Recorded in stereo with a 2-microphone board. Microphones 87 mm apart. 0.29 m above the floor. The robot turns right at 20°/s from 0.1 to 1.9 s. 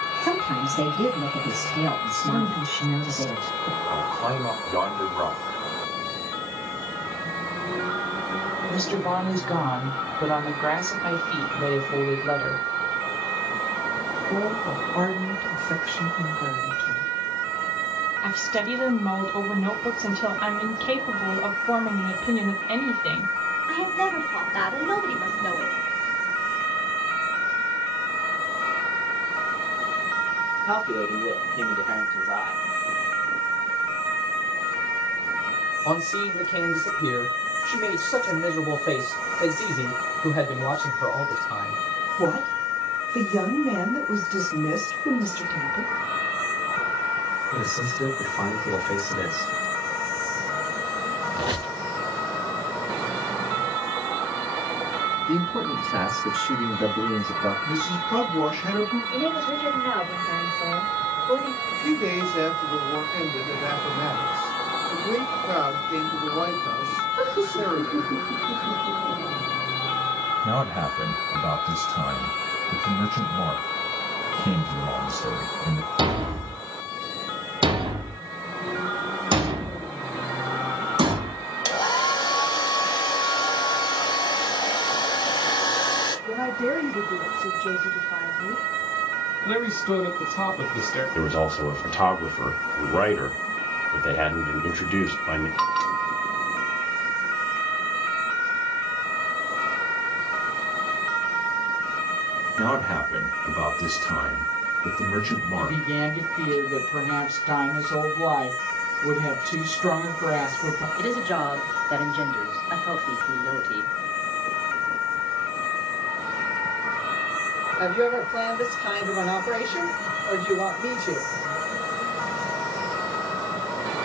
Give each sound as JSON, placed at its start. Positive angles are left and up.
{"t": 0.2, "sound": "a woman speaking", "azimuth_deg": 160, "distance_m": 1.6}
{"t": 2.3, "sound": "a woman speaking", "side_deg": -5, "distance_m": 1.6}
{"t": 3.9, "sound": "a man speaking", "side_deg": -40, "distance_m": 1.4}
{"t": 8.7, "sound": "a woman speaking", "side_deg": 15, "distance_m": 1.4}
{"t": 14.3, "sound": "a woman speaking", "side_deg": -20, "distance_m": 2.0}
{"t": 18.2, "sound": "a woman speaking", "side_deg": -20, "distance_m": 1.4}
{"t": 23.7, "sound": "a woman speaking", "side_deg": 0, "distance_m": 2.0}
{"t": 30.7, "sound": "a man speaking", "side_deg": -30, "distance_m": 3.0}
{"t": 35.9, "sound": "a man speaking", "side_deg": 30, "distance_m": 1.0}
{"t": 42.2, "sound": "a woman speaking", "side_deg": -25, "distance_m": 2.0}
{"t": 47.5, "sound": "a man speaking", "side_deg": -10, "distance_m": 2.5}
{"t": 51.3, "sound": "a squeak", "side_deg": -60, "distance_m": 1.0}
{"t": 55.3, "sound": "a man speaking", "side_deg": -5, "distance_m": 3.5}
{"t": 57.6, "sound": "a man speaking", "side_deg": -15, "distance_m": 4.0}
{"t": 59.1, "sound": "a woman speaking", "side_deg": -15, "distance_m": 2.5}
{"t": 61.7, "sound": "a man speaking", "side_deg": -25, "distance_m": 1.0}
{"t": 67.2, "sound": "laughter", "side_deg": -30, "distance_m": 3.0}
{"t": 70.4, "sound": "a man speaking", "side_deg": -35, "distance_m": 1.3}
{"t": 76.0, "sound": "a thud", "side_deg": -75, "distance_m": 0.8}
{"t": 81.7, "sound": "a hair dryer", "side_deg": 60, "distance_m": 0.6}
{"t": 86.3, "sound": "a woman speaking", "side_deg": -5, "distance_m": 2.5}
{"t": 89.5, "sound": "a man speaking", "side_deg": 25, "distance_m": 1.0}
{"t": 91.2, "sound": "a man speaking", "side_deg": 10, "distance_m": 1.0}
{"t": 95.6, "sound": "a bell", "side_deg": 0, "distance_m": 0.7}
{"t": 102.6, "sound": "a man speaking", "side_deg": 0, "distance_m": 2.5}
{"t": 105.6, "sound": "a woman speaking", "side_deg": -30, "distance_m": 2.5}
{"t": 111.0, "sound": "a woman speaking", "side_deg": 0, "distance_m": 1.8}
{"t": 117.8, "sound": "a woman speaking", "side_deg": -15, "distance_m": 2.5}